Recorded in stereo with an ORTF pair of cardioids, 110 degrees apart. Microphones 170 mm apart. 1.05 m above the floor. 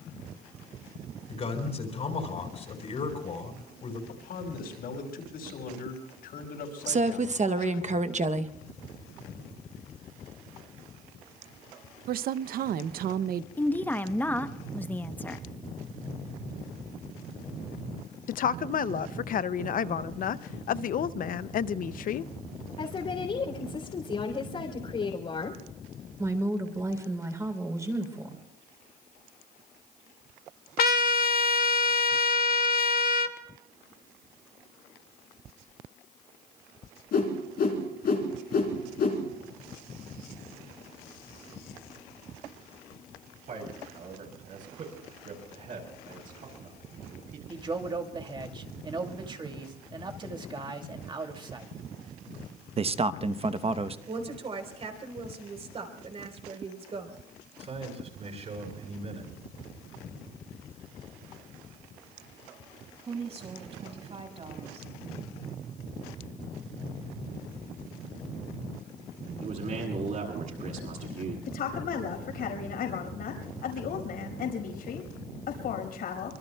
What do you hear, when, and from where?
1.3 s a man speaking: 40° left, 4.5 m
4.1 s a man speaking: 60° left, 5.5 m
6.9 s a woman speaking: 45° right, 0.9 m
12.1 s a woman speaking: 65° right, 0.6 m
13.6 s a woman speaking: 10° left, 0.9 m
18.3 s a woman speaking: 55° left, 0.6 m
22.8 s a woman speaking: 35° left, 3.5 m
26.2 s a woman speaking: 20° right, 4 m
30.8 s a trumpet: 65° left, 0.8 m
37.1 s a whoosh: 60° left, 3.5 m
43.5 s a man speaking: 50° right, 8 m
47.5 s a man speaking: 30° right, 2.5 m
52.8 s a man speaking: 35° right, 0.9 m
54.1 s a woman speaking: 35° right, 4 m
57.6 s a man speaking: 40° right, 8 m
63.0 s a woman speaking: 40° right, 6 m
69.4 s a man speaking: 50° right, 8.5 m
71.5 s a woman speaking: 65° left, 5 m